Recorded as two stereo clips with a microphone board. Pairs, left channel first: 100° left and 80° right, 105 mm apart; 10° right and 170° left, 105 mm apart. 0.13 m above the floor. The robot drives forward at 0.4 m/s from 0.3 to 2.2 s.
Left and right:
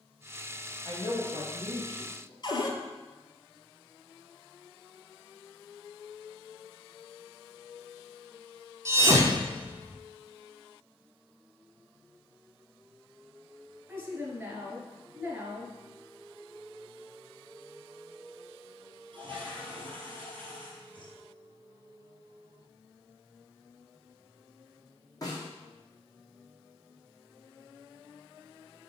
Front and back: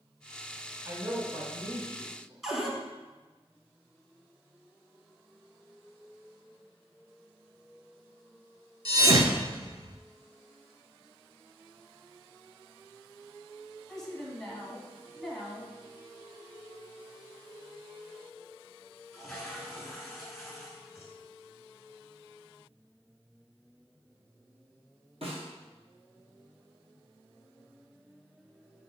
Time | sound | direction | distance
0.8 | a man speaking | 110° left | 1.3 m
2.4 | a cupboard door | 80° left | 0.7 m
8.8 | a thud | 140° right | 0.6 m
13.9 | a woman speaking | 90° right | 1.0 m
19.1 | a toilet flushing | 100° right | 1.6 m
25.2 | a snare drum | 150° left | 1.4 m